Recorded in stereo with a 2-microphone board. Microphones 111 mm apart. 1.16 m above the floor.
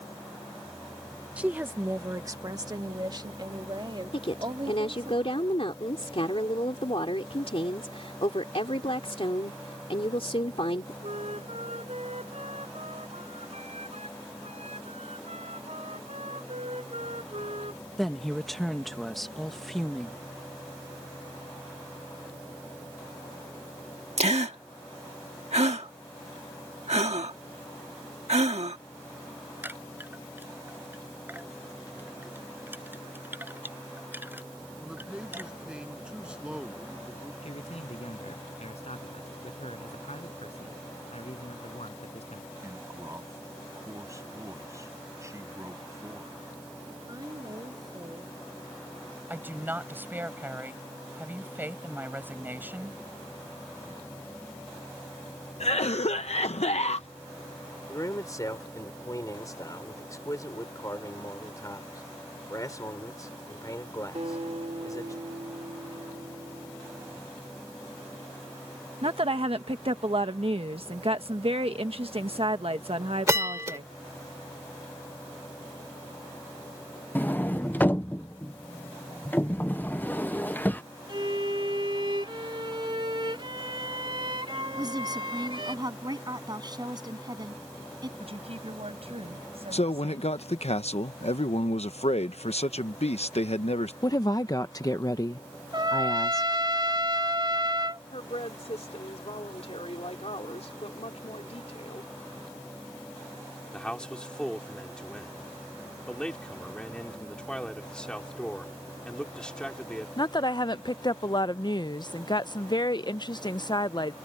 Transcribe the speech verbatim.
She has never expressed any wish in any way. And Take it, and as you go down the mountain, scatter a little of the water it contains over every black stone, and you will soon find... Then he returned to us, all fuming. I do not despair, Carrie. Have you faith in my resignation? The room itself had been the Queen Anne style, with exquisite wood carving and marble tiles, brass ornaments, and painted glass. Is it? Not that I haven't picked up a lot of news and got some very interesting sidelights on high politics. Supreme, oh how great art thou showest in heaven. It would you keep your word true. So when it got to the castle, everyone was afraid, for such a beast they had never... What have I got to get ready? I asked. Her bread system is voluntary like ours, but much more detailed. The house was full from end to end. A latecomer ran in from the twilight of the south door and looked distractedly at... Not that I haven't picked up a lot of news and got some very interesting sidelights.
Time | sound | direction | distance
1.4 | a woman speaking | 10° right (ahead or behind) | ?
4.1 | a woman speaking | 60° left (ahead or behind) | ?
11.0 | a flute | 70° right (ahead or behind) | ?
18.0 | a woman speaking | centre (ahead or behind) | ?
24.2 | a gasp | 75° right (ahead or behind) | ?
29.6 | a chime | 20° right (ahead or behind) | ?
34.8 | a man speaking | 10° right (ahead or behind) | ?
37.4 | a man speaking | 70° left (ahead or behind) | ?
42.6 | a man speaking | 30° right (ahead or behind) | ?
47.0 | a woman speaking | 35° right (ahead or behind) | ?
49.3 | a woman speaking | 15° right (ahead or behind) | ?
55.6 | a cough | 75° left (ahead or behind) | ?
57.9 | a man speaking | 30° left (ahead or behind) | ?
64.2 | a guitar | 85° right | ?
69.0 | a woman speaking | 60° right (ahead or behind) | ?
73.3 | a bell | 25° right (ahead or behind) | ?
77.2 | a sliding door | 15° left (ahead or behind) | ?
81.1 | a violin | 45° right (ahead or behind) | ?
84.8 | a woman speaking | 40° right (ahead or behind) | ?
88.2 | a woman speaking | 60° right (ahead or behind) | ?
89.7 | a man speaking | 70° left (ahead or behind) | ?
94.0 | a woman speaking | 35° left (ahead or behind) | ?
95.7 | a trumpet | 45° right (ahead or behind) | ?
98.1 | a woman speaking | 65° left (ahead or behind) | ?
103.7 | a man speaking | 10° left (ahead or behind) | ?
110.2 | a woman speaking | 40° left (ahead or behind) | ?